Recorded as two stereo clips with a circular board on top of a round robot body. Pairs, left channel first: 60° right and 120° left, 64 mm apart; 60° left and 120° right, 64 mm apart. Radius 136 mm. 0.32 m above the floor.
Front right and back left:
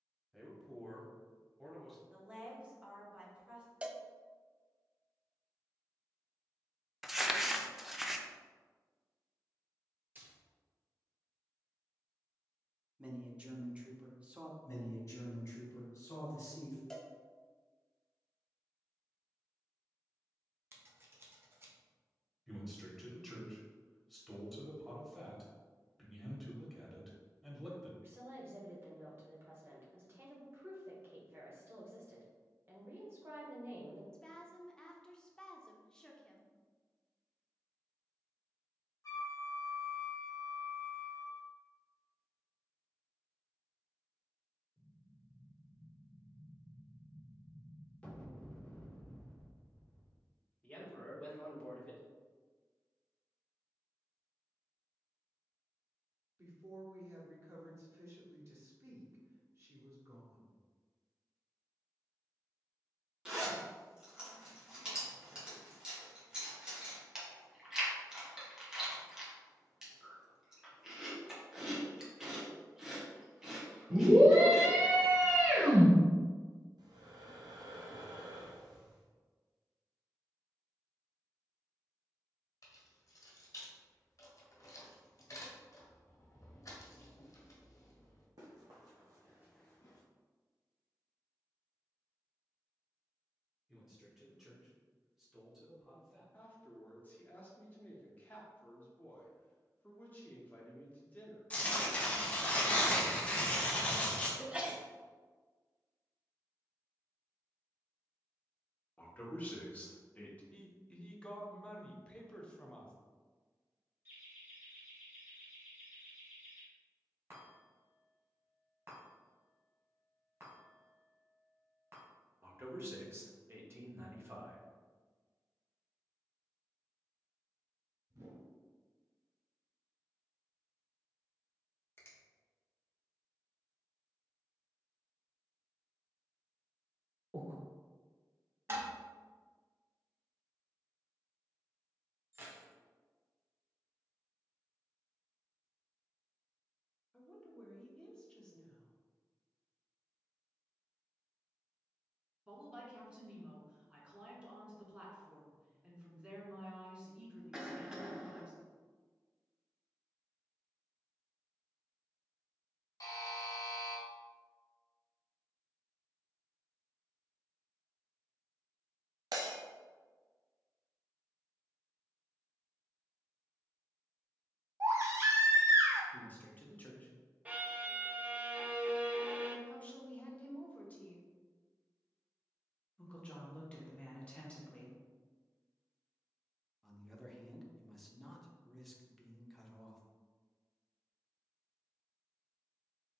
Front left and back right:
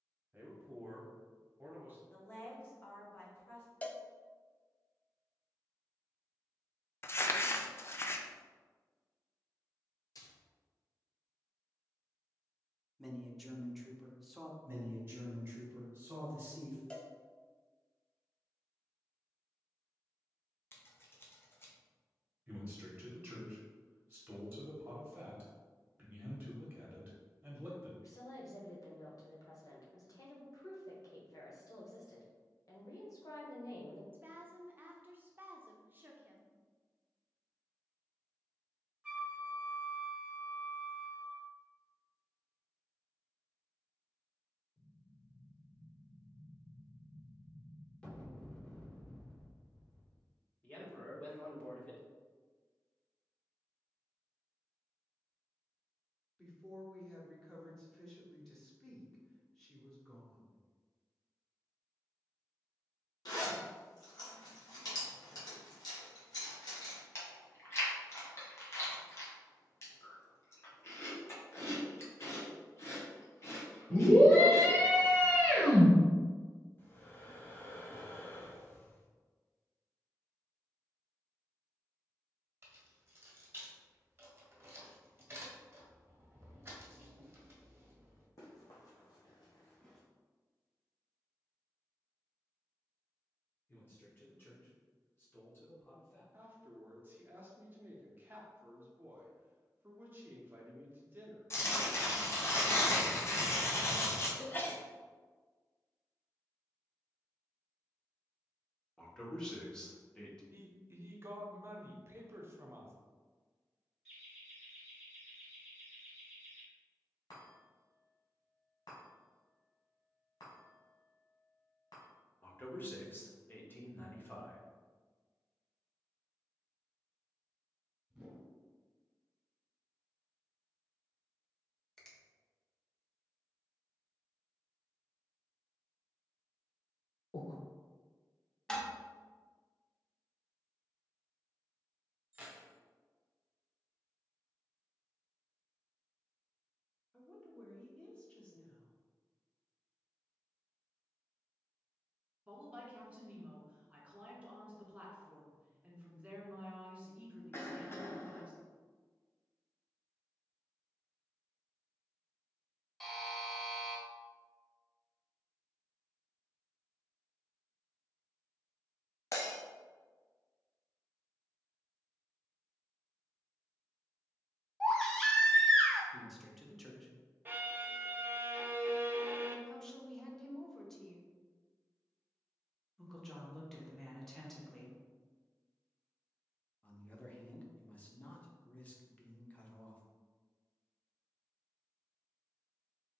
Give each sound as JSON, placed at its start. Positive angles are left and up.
{"t": 0.3, "sound": "a man speaking", "azimuth_deg": -150, "distance_m": 1.3}
{"t": 2.1, "sound": "a woman speaking", "azimuth_deg": 65, "distance_m": 1.4}
{"t": 3.8, "sound": "a cowbell", "azimuth_deg": 75, "distance_m": 0.5}
{"t": 7.0, "sound": "crumpling", "azimuth_deg": 35, "distance_m": 0.6}
{"t": 10.2, "sound": "a splash", "azimuth_deg": 65, "distance_m": 0.9}
{"t": 13.0, "sound": "a man speaking", "azimuth_deg": 155, "distance_m": 0.9}
{"t": 14.7, "sound": "a man speaking", "azimuth_deg": -75, "distance_m": 1.7}
{"t": 16.9, "sound": "a cowbell", "azimuth_deg": 10, "distance_m": 0.9}
{"t": 20.7, "sound": "scissors", "azimuth_deg": 95, "distance_m": 1.0}
{"t": 22.5, "sound": "a man speaking", "azimuth_deg": -155, "distance_m": 1.4}
{"t": 28.0, "sound": "a woman speaking", "azimuth_deg": 75, "distance_m": 1.5}
{"t": 34.1, "sound": "a woman speaking", "azimuth_deg": -125, "distance_m": 0.9}
{"t": 39.0, "sound": "a flute", "azimuth_deg": -50, "distance_m": 1.4}
{"t": 44.8, "sound": "an explosion", "azimuth_deg": 0, "distance_m": 1.9}
{"t": 50.6, "sound": "a man speaking", "azimuth_deg": 5, "distance_m": 1.8}
{"t": 56.4, "sound": "a woman speaking", "azimuth_deg": 145, "distance_m": 1.3}
{"t": 63.2, "sound": "a zipper", "azimuth_deg": 45, "distance_m": 2.0}
{"t": 67.2, "sound": "chewing", "azimuth_deg": 40, "distance_m": 1.6}
{"t": 73.9, "sound": "a scream", "azimuth_deg": 120, "distance_m": 1.5}
{"t": 76.8, "sound": "breathing", "azimuth_deg": 120, "distance_m": 0.7}
{"t": 82.6, "sound": "keys jangling", "azimuth_deg": -70, "distance_m": 1.6}
{"t": 88.4, "sound": "running footsteps", "azimuth_deg": 100, "distance_m": 1.9}
{"t": 93.7, "sound": "a man speaking", "azimuth_deg": 40, "distance_m": 1.4}
{"t": 96.3, "sound": "a man speaking", "azimuth_deg": -95, "distance_m": 0.9}
{"t": 101.5, "sound": "tearing paper", "azimuth_deg": 10, "distance_m": 0.8}
{"t": 104.4, "sound": "a sneeze", "azimuth_deg": 65, "distance_m": 1.0}
{"t": 109.0, "sound": "a man speaking", "azimuth_deg": -10, "distance_m": 1.4}
{"t": 110.5, "sound": "a man speaking", "azimuth_deg": -125, "distance_m": 1.0}
{"t": 114.0, "sound": "laughter", "azimuth_deg": 155, "distance_m": 1.3}
{"t": 117.3, "sound": "a chime", "azimuth_deg": 70, "distance_m": 1.4}
{"t": 122.4, "sound": "a man speaking", "azimuth_deg": 100, "distance_m": 1.2}
{"t": 128.1, "sound": "a whoosh", "azimuth_deg": 160, "distance_m": 1.2}
{"t": 132.0, "sound": "a finger snap", "azimuth_deg": -15, "distance_m": 1.3}
{"t": 137.3, "sound": "breathing", "azimuth_deg": 65, "distance_m": 0.6}
{"t": 138.7, "sound": "dishes clattering", "azimuth_deg": 135, "distance_m": 0.9}
{"t": 142.3, "sound": "keys jangling", "azimuth_deg": 170, "distance_m": 1.3}
{"t": 147.1, "sound": "a woman speaking", "azimuth_deg": 5, "distance_m": 1.4}
{"t": 152.5, "sound": "a woman speaking", "azimuth_deg": -175, "distance_m": 1.7}
{"t": 157.5, "sound": "a cough", "azimuth_deg": 50, "distance_m": 1.2}
{"t": 163.0, "sound": "a buzzer", "azimuth_deg": -25, "distance_m": 1.4}
{"t": 169.3, "sound": "breaking glass", "azimuth_deg": 105, "distance_m": 0.7}
{"t": 174.8, "sound": "a baby crying", "azimuth_deg": 135, "distance_m": 1.0}
{"t": 176.1, "sound": "a man speaking", "azimuth_deg": -30, "distance_m": 1.0}
{"t": 177.4, "sound": "a violin", "azimuth_deg": -175, "distance_m": 0.5}
{"t": 179.7, "sound": "a woman speaking", "azimuth_deg": -15, "distance_m": 1.0}
{"t": 183.0, "sound": "a woman speaking", "azimuth_deg": -20, "distance_m": 1.4}
{"t": 186.8, "sound": "a man speaking", "azimuth_deg": 25, "distance_m": 1.0}